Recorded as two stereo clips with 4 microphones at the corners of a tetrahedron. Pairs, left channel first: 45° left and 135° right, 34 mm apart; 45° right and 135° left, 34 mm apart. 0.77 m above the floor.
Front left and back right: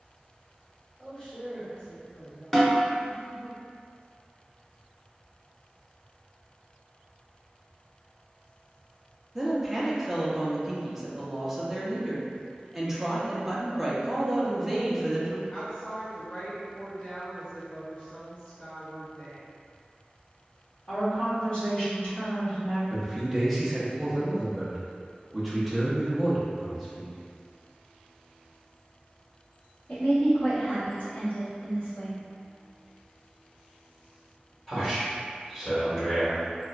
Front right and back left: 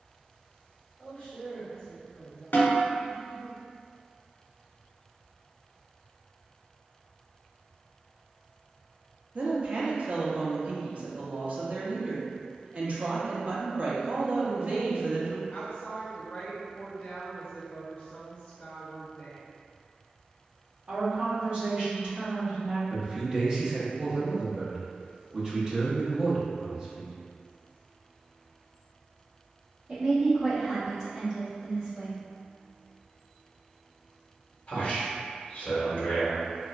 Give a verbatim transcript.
当时这个客人在Then a panic fell upon the pinkies at the loss of their leader, and Trot and Button Bright called out in vain for them to Outside, the rain poured down as if over some skyward dam. Our conversation turned nat- But a few days he sent forth another bird, which returned with wood upon its feet. It made me quite happy to end it in this way. Hush, said Andrea.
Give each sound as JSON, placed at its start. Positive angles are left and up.
{"t": 1.0, "sound": "a man speaking", "azimuth_deg": -15, "distance_m": 1.3}
{"t": 2.5, "sound": "a snare drum", "azimuth_deg": -35, "distance_m": 1.0}
{"t": 9.3, "sound": "a woman speaking", "azimuth_deg": 140, "distance_m": 0.7}
{"t": 15.5, "sound": "a woman speaking", "azimuth_deg": 5, "distance_m": 0.6}
{"t": 20.9, "sound": "a woman speaking", "azimuth_deg": 90, "distance_m": 1.4}
{"t": 22.9, "sound": "a man speaking", "azimuth_deg": 130, "distance_m": 0.8}
{"t": 29.9, "sound": "a woman speaking", "azimuth_deg": 70, "distance_m": 1.8}
{"t": 34.7, "sound": "a man speaking", "azimuth_deg": -15, "distance_m": 1.3}